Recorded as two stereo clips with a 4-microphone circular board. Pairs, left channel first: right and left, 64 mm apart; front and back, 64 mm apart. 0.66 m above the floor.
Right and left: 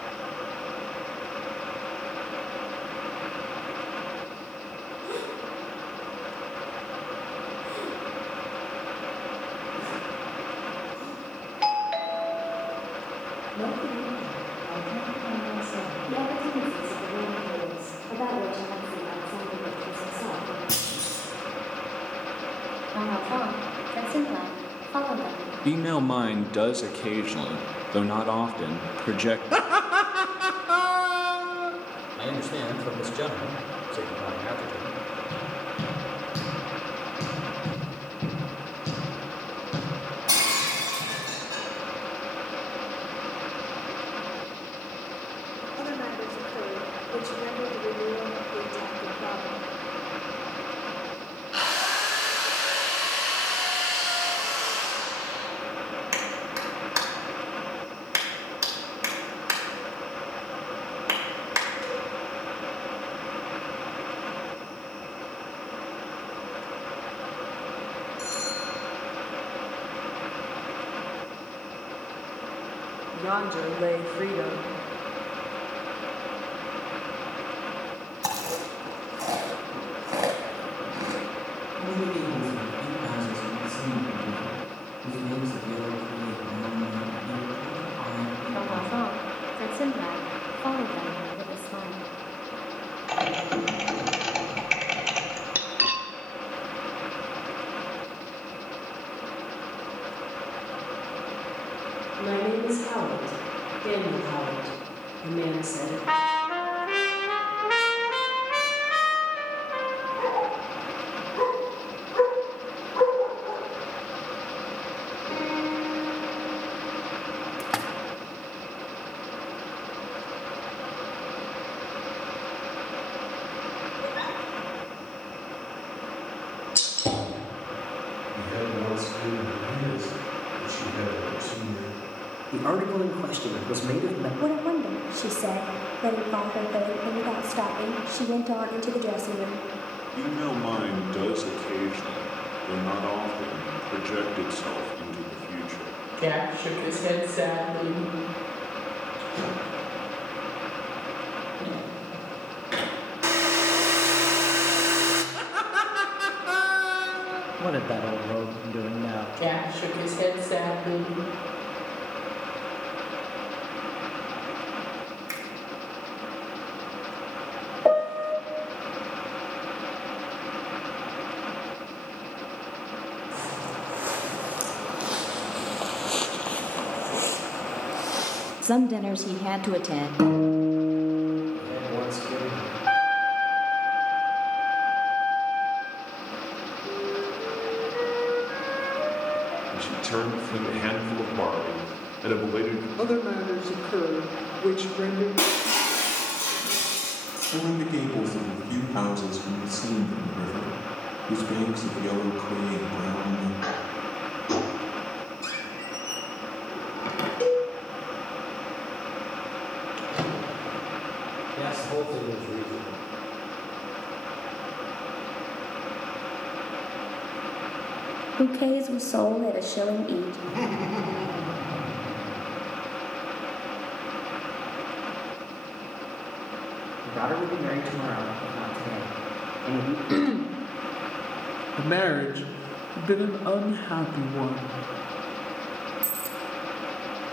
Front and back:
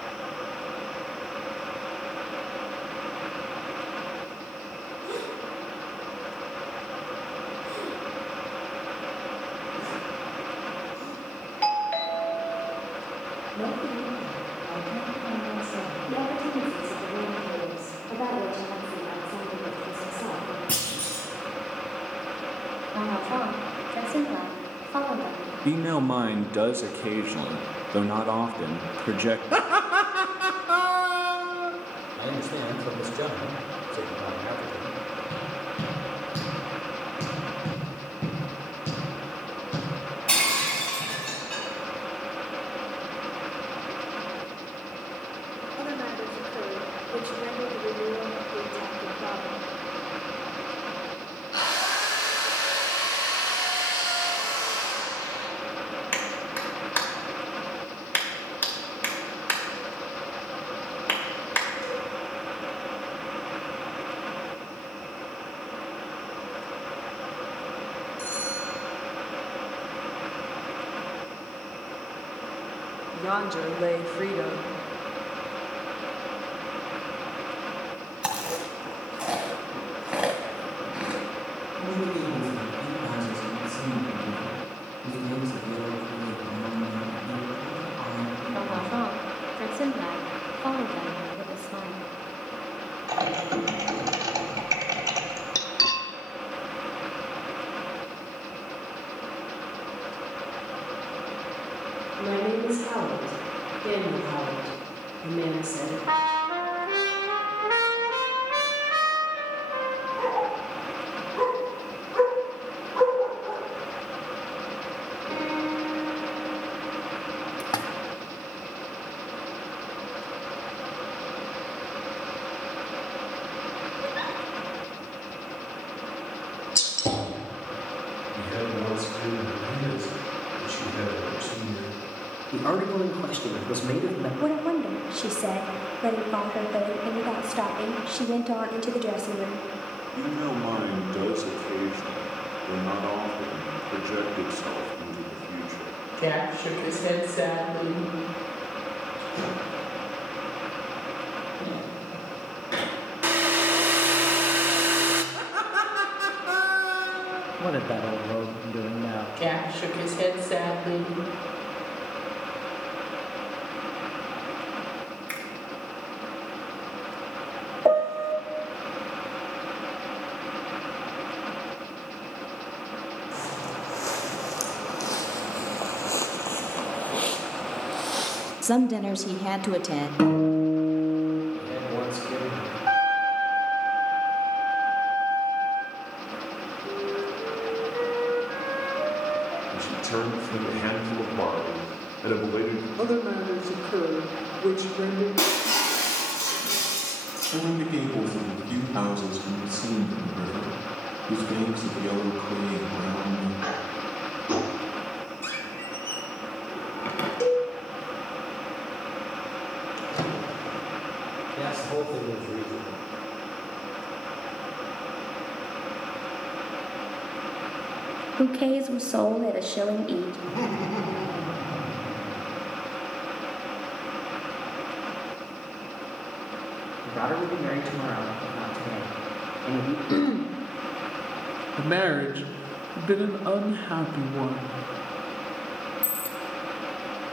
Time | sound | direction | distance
5.0 | a gasp | 40° right | 5 m
11.6 | a doorbell | 25° left | 1.3 m
13.6 | a woman speaking | 50° right | 1.9 m
16.1 | a woman speaking | 35° right | 1.9 m
20.7 | a clunk | 60° right | 5 m
22.9 | a woman speaking | 145° left | 1.7 m
25.6 | a man speaking | 170° right | 0.6 m
29.5 | laughter | 155° left | 0.5 m
32.2 | a man speaking | 170° right | 1.6 m
35.3 | tapping | 55° right | 5.5 m
40.3 | breaking glass | 70° left | 4.5 m
45.8 | a woman speaking | 115° right | 1.5 m
51.5 | a drill | 5° right | 4 m
56.1 | a clap | 55° left | 2.5 m
61.8 | a cowbell | straight ahead | 3.5 m
68.2 | a bell | 55° right | 2.5 m
73.1 | a woman speaking | 90° left | 1.1 m
78.2 | chewing | 100° left | 2.0 m
81.8 | a man speaking | 15° right | 4.5 m
88.5 | a woman speaking | 120° right | 1.0 m
93.1 | typing on a keyboard | 175° left | 1.3 m
95.5 | cutlery clinking | 30° left | 0.6 m
102.2 | a woman speaking | 110° right | 2.5 m
106.1 | a trumpet | 175° left | 0.9 m
110.2 | a dog barking | 85° right | 3 m
115.3 | a piano | 115° right | 4 m
117.6 | a splash | straight ahead | 0.6 m
124.0 | a giggle | 110° right | 1.4 m
126.8 | a gunshot | 40° right | 2.5 m
128.3 | a man speaking | 55° left | 6.5 m
132.5 | a man speaking | 55° left | 1.5 m
134.4 | a woman speaking | 105° left | 1.2 m
140.2 | a man speaking | 175° right | 1.3 m
146.2 | a woman speaking | 35° left | 3 m
149.2 | a drawer | 5° left | 6.5 m
153.2 | a hair dryer | 125° left | 0.7 m
155.3 | laughter | 175° left | 1.3 m
157.6 | a man speaking | 5° right | 0.7 m
159.4 | a woman speaking | 80° right | 3 m
165.3 | a finger snap | 65° left | 2 m
167.8 | a piano | 165° left | 0.7 m
173.3 | footsteps | 35° left | 2 m
178.6 | a woman speaking | 95° left | 0.6 m
180.2 | a guitar | 60° left | 3 m
181.5 | a man speaking | 70° left | 2 m
182.9 | a trumpet | 150° right | 1.9 m
186.8 | a flute | 175° left | 1.5 m
189.7 | a man speaking | 15° right | 1.5 m
193.0 | a woman speaking | 160° right | 1.6 m
195.4 | breaking glass | 40° right | 3 m
197.5 | a man speaking | 115° right | 3 m
203.6 | tapping | 115° right | 3 m
205.4 | a squeak | 55° right | 1.5 m
207.4 | a cowbell | 35° right | 1.6 m
210.0 | a drawer | 20° left | 1.6 m
211.6 | a man speaking | 75° right | 1.9 m
218.4 | a woman speaking | 110° right | 1.0 m
220.5 | laughter | 5° left | 2 m
227.1 | a man speaking | 65° left | 1.2 m
230.1 | throat clearing | straight ahead | 0.7 m
231.8 | a woman speaking | 130° right | 0.9 m
236.0 | a dropped coin | 55° left | 1.1 m